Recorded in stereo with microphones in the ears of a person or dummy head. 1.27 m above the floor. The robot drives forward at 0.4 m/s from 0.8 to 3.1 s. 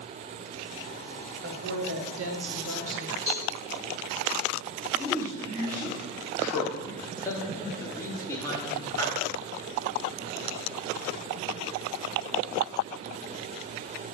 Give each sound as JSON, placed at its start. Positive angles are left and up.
{"t": 1.4, "sound": "a woman speaking", "side_deg": -55, "distance_m": 0.9}
{"t": 3.3, "sound": "a cowbell", "side_deg": -60, "distance_m": 1.8}
{"t": 5.0, "sound": "a man speaking", "side_deg": -20, "distance_m": 1.2}
{"t": 7.2, "sound": "a man speaking", "side_deg": 10, "distance_m": 0.6}